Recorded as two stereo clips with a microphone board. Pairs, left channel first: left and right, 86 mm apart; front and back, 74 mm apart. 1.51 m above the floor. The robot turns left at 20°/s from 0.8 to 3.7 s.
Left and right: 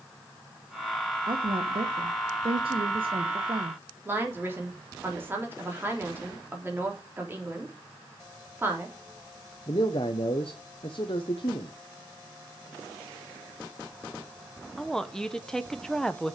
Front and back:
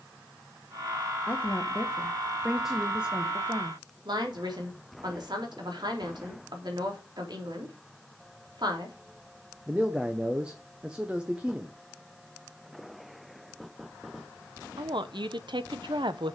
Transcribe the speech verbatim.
I cannot therefore bring to you the shameful flower. Lines written on the summit of a high mountain of the north of England. five. The Nilgai knows, and so does the king. I want you to take a drive with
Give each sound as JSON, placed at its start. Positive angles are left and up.
{"t": 1.3, "sound": "a woman speaking", "azimuth_deg": -65, "distance_m": 1.0}
{"t": 4.0, "sound": "a woman speaking", "azimuth_deg": -155, "distance_m": 3.5}
{"t": 9.7, "sound": "a man speaking", "azimuth_deg": 105, "distance_m": 0.9}
{"t": 14.8, "sound": "a woman speaking", "azimuth_deg": 175, "distance_m": 0.9}